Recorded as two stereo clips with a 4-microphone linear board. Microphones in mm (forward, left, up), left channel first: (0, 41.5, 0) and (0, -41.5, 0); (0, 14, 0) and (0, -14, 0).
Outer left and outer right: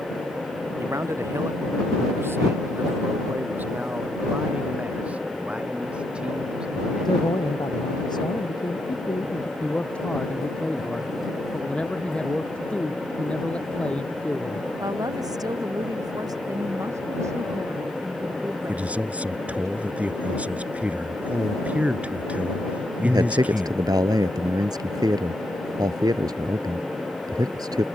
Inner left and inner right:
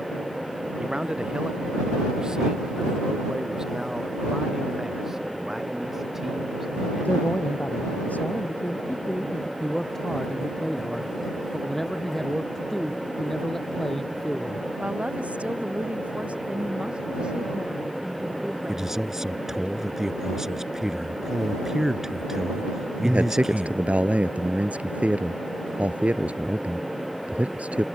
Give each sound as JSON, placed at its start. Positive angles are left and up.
{"t": 0.8, "sound": "a man speaking", "side_deg": -35}
{"t": 7.0, "sound": "a man speaking", "side_deg": 55}
{"t": 9.6, "sound": "a man speaking", "side_deg": 15}
{"t": 14.8, "sound": "a woman speaking", "side_deg": -50}
{"t": 16.5, "sound": "a woman speaking", "side_deg": -35}
{"t": 18.7, "sound": "a man speaking", "side_deg": -15}
{"t": 23.0, "sound": "a man speaking", "side_deg": -50}